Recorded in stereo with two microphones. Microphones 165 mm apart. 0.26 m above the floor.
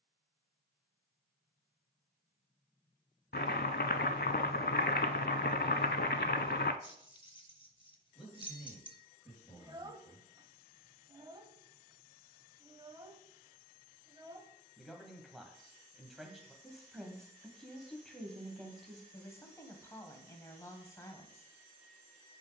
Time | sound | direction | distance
3.3 | chopping | 85° left | 0.5 m
6.8 | keys jangling | 30° left (ahead or behind) | 0.8 m
8.2 | a man speaking | centre (ahead or behind) | 5 m
9.6 | a child speaking | 25° right (ahead or behind) | 0.8 m
14.8 | a man speaking | centre (ahead or behind) | 1.5 m
16.6 | a woman speaking | 5° left (ahead or behind) | 1.4 m
19.1 | a woman speaking | 15° left (ahead or behind) | 1.3 m